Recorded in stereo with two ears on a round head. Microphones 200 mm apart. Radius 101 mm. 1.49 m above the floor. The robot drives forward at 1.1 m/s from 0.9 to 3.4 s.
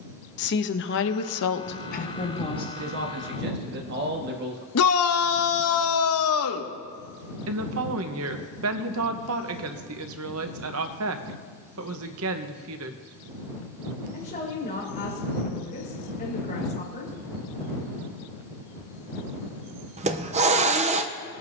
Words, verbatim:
Season highly with salt. Comcast is often suggested that all liberals... Goal! In the following year, Ben-Hadad fought against the Israelites at Aphek, but was again defeated. And shall you not ask for the locusts and the grasshopper?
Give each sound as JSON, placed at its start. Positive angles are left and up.
{"t": 0.4, "sound": "a woman speaking", "side_deg": 50, "distance_m": 0.8}
{"t": 2.8, "sound": "a man speaking", "side_deg": -75, "distance_m": 1.3}
{"t": 4.8, "sound": "a shout", "side_deg": 75, "distance_m": 0.9}
{"t": 7.5, "sound": "a woman speaking", "side_deg": -65, "distance_m": 0.9}
{"t": 14.1, "sound": "a woman speaking", "side_deg": 35, "distance_m": 5.0}
{"t": 20.0, "sound": "a hiss", "side_deg": -30, "distance_m": 0.7}